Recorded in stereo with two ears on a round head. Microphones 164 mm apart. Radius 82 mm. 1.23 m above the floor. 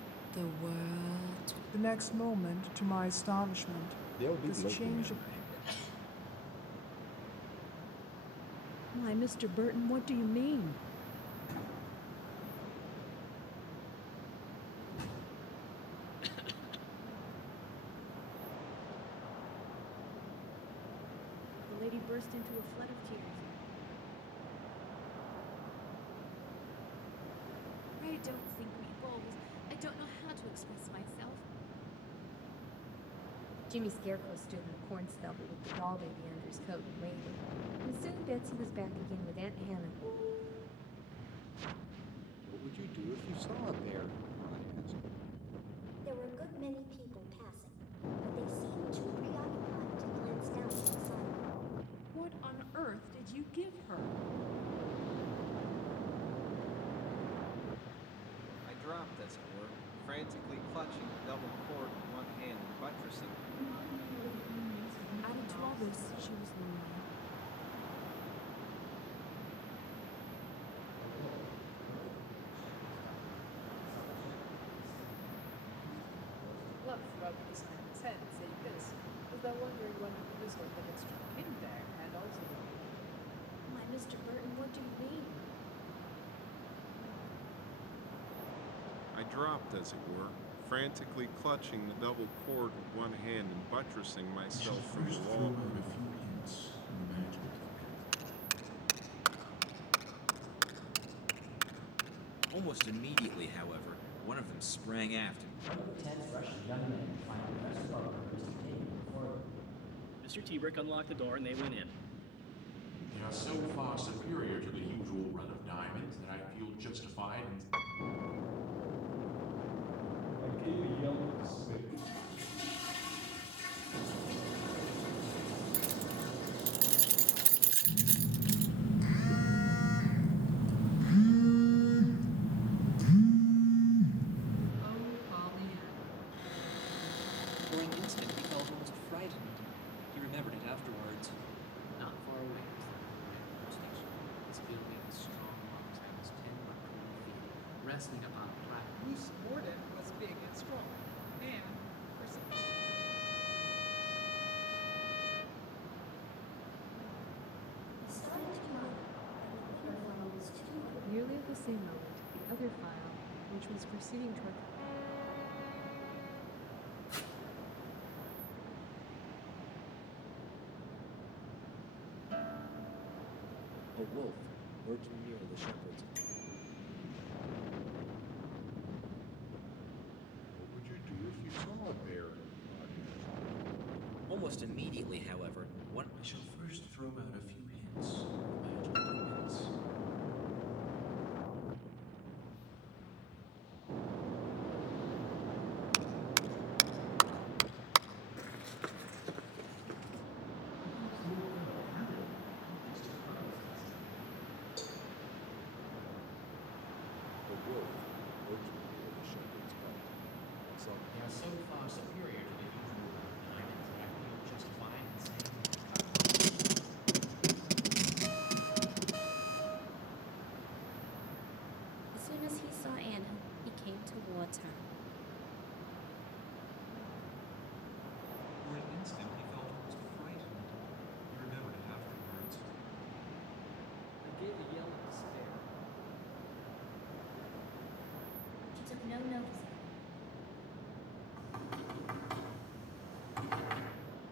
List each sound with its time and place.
0.3 s a woman speaking: 10° right (ahead or behind), 0.8 m
1.7 s a woman speaking: 15° left (ahead or behind), 0.8 m
4.2 s a man speaking: 35° left (ahead or behind), 1.1 m
5.5 s a sneeze: 85° left, 4 m
8.9 s a woman speaking: 45° left (ahead or behind), 0.6 m
11.5 s a sliding door: 50° left (ahead or behind), 8 m
16.2 s a cough: 65° left (ahead or behind), 0.9 m
21.7 s a woman speaking: 70° right (ahead or behind), 2 m
28.0 s a woman speaking: 50° left (ahead or behind), 1.1 m
33.7 s a woman speaking: 5° right (ahead or behind), 1.9 m
40.0 s a piano: 5° left (ahead or behind), 5 m
42.5 s a man speaking: 30° right (ahead or behind), 1.4 m
46.0 s a woman speaking: 5° right (ahead or behind), 6 m
50.7 s a dropped coin: 35° left (ahead or behind), 1.8 m
52.1 s a woman speaking: 45° left (ahead or behind), 1.1 m
58.6 s a man speaking: centre (ahead or behind), 2.5 m
63.5 s a woman speaking: 10° right (ahead or behind), 6 m
65.2 s a woman speaking: 80° left, 1.0 m
71.0 s a man speaking: 65° left (ahead or behind), 7.5 m
76.8 s a woman speaking: 10° right (ahead or behind), 4 m
83.7 s a woman speaking: 70° left (ahead or behind), 3.5 m
89.1 s a man speaking: 75° right (ahead or behind), 0.6 m
94.5 s a man speaking: 70° left (ahead or behind), 9.5 m
98.1 s a clap: 85° right, 1.4 m
102.5 s a man speaking: 65° left (ahead or behind), 1.5 m
105.7 s a man speaking: 25° left (ahead or behind), 6.5 m
110.2 s a man speaking: 65° right (ahead or behind), 1.6 m
113.1 s a man speaking: 25° left (ahead or behind), 9 m
117.7 s a piano: 5° right (ahead or behind), 1.0 m
120.4 s a man speaking: 10° right (ahead or behind), 5.5 m
121.9 s a toilet flushing: 30° left (ahead or behind), 1.7 m
125.7 s keys jangling: 50° right (ahead or behind), 0.7 m
127.9 s a phone buzzing: 80° left, 4.5 m
134.8 s a woman speaking: 70° right (ahead or behind), 3 m
136.3 s a cupboard door: 65° left (ahead or behind), 1.4 m
137.7 s a man speaking: 35° right (ahead or behind), 2 m
142.0 s a man speaking: 80° left, 3.5 m
149.0 s a woman speaking: 55° right (ahead or behind), 2.5 m
152.5 s a trumpet: 30° left (ahead or behind), 0.8 m
158.0 s a woman speaking: 80° left, 8.5 m
161.1 s a woman speaking: 60° right (ahead or behind), 1.3 m
164.7 s a violin: 30° left (ahead or behind), 5.5 m
167.1 s tape being pulled: 20° left (ahead or behind), 3 m
172.3 s a guitar: 50° right (ahead or behind), 1.7 m
174.0 s a man speaking: 40° right (ahead or behind), 2 m
176.2 s a bicycle bell: 75° left (ahead or behind), 6.5 m
180.5 s a man speaking: 45° left (ahead or behind), 4 m
184.3 s a man speaking: 50° right (ahead or behind), 1.9 m
186.2 s a man speaking: 75° left (ahead or behind), 7.5 m
188.9 s a piano: 60° left (ahead or behind), 3 m
195.9 s a clap: 80° right, 0.6 m
198.4 s running footsteps: 15° left (ahead or behind), 1.2 m; by 200.2 s 50° right (ahead or behind), 1.7 m
200.8 s a man speaking: 60° left (ahead or behind), 9 m
204.8 s a cowbell: 30° left (ahead or behind), 5.5 m
207.5 s a man speaking: 45° right (ahead or behind), 1.8 m
211.1 s a man speaking: 35° left (ahead or behind), 6 m
215.2 s tape being pulled: 50° right (ahead or behind), 1.1 m
218.2 s an alarm: 20° left (ahead or behind), 7.5 m
222.1 s a woman speaking: 45° right (ahead or behind), 1.4 m
228.6 s a man speaking: centre (ahead or behind), 9.5 m
234.2 s a man speaking: 65° left (ahead or behind), 3.5 m
238.8 s a woman speaking: 35° left (ahead or behind), 7.5 m
241.4 s knocking: centre (ahead or behind), 8 m